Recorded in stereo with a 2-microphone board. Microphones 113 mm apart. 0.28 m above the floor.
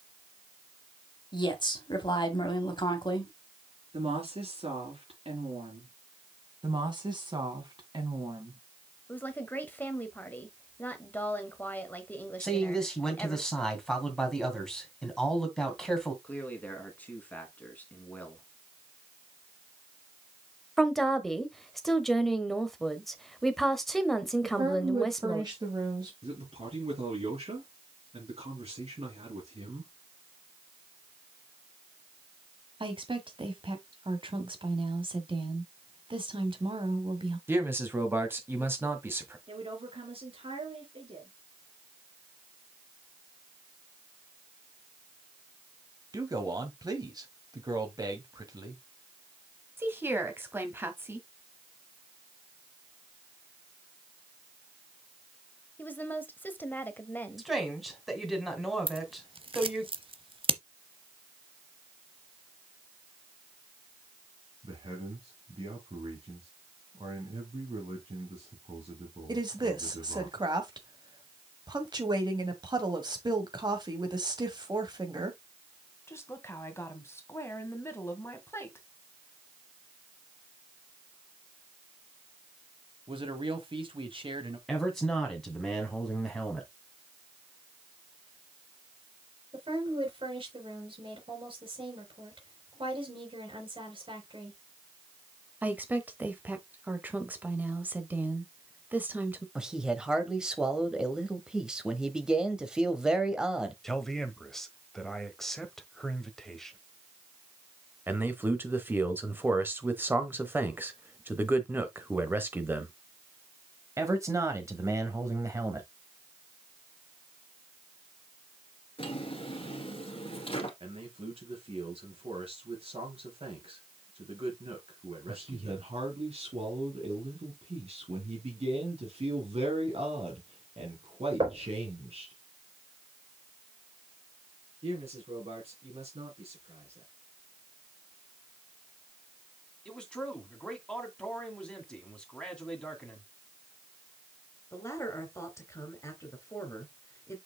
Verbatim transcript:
Yes, replied Merlin laconically. The moss is soft and warm. The moss is soft and warm. It was like a great family party, not dull and quiet like the English Saying dinner. This, he went to the side, followed by the others, and all looked out carefully. Clearly there are two factors in Will. From Derby, still journeying northwards, we passed two months in Cumberland and Westmoor. The rooms. Is it the parting with Alyosha? And the conversation I had with him? I expect they've packed our trunks by now, said Dan. This time tomorrow we'll be... Dear Missus Robarts, you must not be surprised. They would overcome us entirely if they did. Do go on, please, the girl begged prettily. See here, exclaimed Patsy. He was the most systematic of men. Strange that you did not know of it, though you... The heavens, the upper regions, are in every religion the supposed abode. It is this, said Kraft, punctuating in a puddle of spilled coffee with a stiff forefinger. Just look how I got him square in the middle of my plate. Was it a real feast we had shared in... Everett nodded to the man holding the helmet. The firm who had furnished the rooms made almost the same report, quite as meager and unsatisfactory. I expect they've packed our trunks by now, said Dan. This time to... He had hardly swallowed a little piece when he began to feel very odd. Tell the Empress that I accept her invitation. And they flew to the fields and forests with songs of thanks to the good Nook who had rescued them. Everett nodded to the man holding the helmet. And they flew to the fields and forests with songs of thanks to the good Nook who had rescued them. He had hardly swallowed a little piece when he began to feel very odd and quite changed. Dear Missus Robarts, you must not be surprised at. It was true. The great auditorium was empty and was gradually darkening. The latter are thought to come after the former. It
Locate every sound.
1.3 s a woman speaking: 45° left (ahead or behind), 2 m
3.9 s a woman speaking: 65° right (ahead or behind), 4.5 m
6.6 s a woman speaking: 45° right (ahead or behind), 2.5 m
9.1 s a woman speaking: 15° left (ahead or behind), 1.0 m
12.4 s a man speaking: 5° left (ahead or behind), 2.5 m
16.2 s a man speaking: 15° left (ahead or behind), 2.5 m
20.8 s a woman speaking: 5° left (ahead or behind), 1.0 m
24.4 s a woman speaking: 40° right (ahead or behind), 1.9 m
26.2 s a man speaking: 70° right (ahead or behind), 3.5 m
32.8 s a woman speaking: 50° right (ahead or behind), 1.6 m
37.5 s a man speaking: 20° right (ahead or behind), 1.7 m
39.5 s a woman speaking: 60° right (ahead or behind), 3.5 m
46.1 s a man speaking: 35° right (ahead or behind), 1.9 m
49.8 s a woman speaking: 20° right (ahead or behind), 1.7 m
55.8 s a woman speaking: 15° left (ahead or behind), 1.0 m
57.4 s a woman speaking: centre (ahead or behind), 2.5 m
58.9 s scissors: 50° right (ahead or behind), 0.7 m
64.6 s a man speaking: 60° right (ahead or behind), 3 m
69.3 s a woman speaking: 40° right (ahead or behind), 1.9 m
76.1 s a woman speaking: 25° left (ahead or behind), 1.9 m
83.1 s a man speaking: 50° right (ahead or behind), 1.5 m
84.7 s a man speaking: 5° left (ahead or behind), 1.7 m
89.5 s a woman speaking: 55° right (ahead or behind), 4.5 m
95.6 s a woman speaking: 15° right (ahead or behind), 1.0 m
99.5 s a man speaking: 5° right (ahead or behind), 1.2 m
103.8 s a man speaking: 5° left (ahead or behind), 1.2 m
108.1 s a man speaking: 20° right (ahead or behind), 1.0 m
114.0 s a man speaking: 25° right (ahead or behind), 1.3 m
119.0 s a drawer: 55° left (ahead or behind), 1.7 m
120.8 s a man speaking: 60° right (ahead or behind), 4 m
125.3 s a man speaking: 65° right (ahead or behind), 2.5 m
131.4 s knocking: 55° right (ahead or behind), 4.5 m
134.8 s a man speaking: 65° right (ahead or behind), 3.5 m
139.8 s a man speaking: 10° left (ahead or behind), 2 m
144.7 s a man speaking: 25° left (ahead or behind), 3 m